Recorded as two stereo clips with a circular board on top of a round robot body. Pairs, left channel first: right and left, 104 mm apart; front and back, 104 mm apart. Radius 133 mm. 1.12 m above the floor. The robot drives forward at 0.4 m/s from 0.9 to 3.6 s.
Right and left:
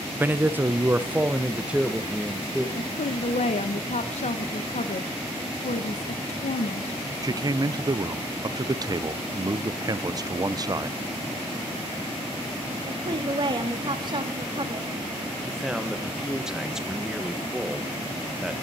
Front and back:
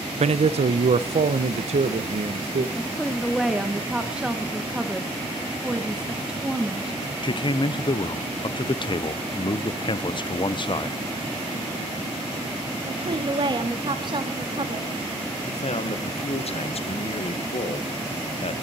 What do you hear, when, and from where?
0.2 s a man speaking: 160° left, 0.6 m; by 2.6 s 170° left, 1.3 m
2.8 s a woman speaking: 80° right, 1.1 m; by 7.1 s 95° right, 1.0 m
7.2 s a man speaking: 40° left, 0.7 m
12.9 s a woman speaking: 135° left, 2 m
15.4 s a man speaking: 5° left, 1.6 m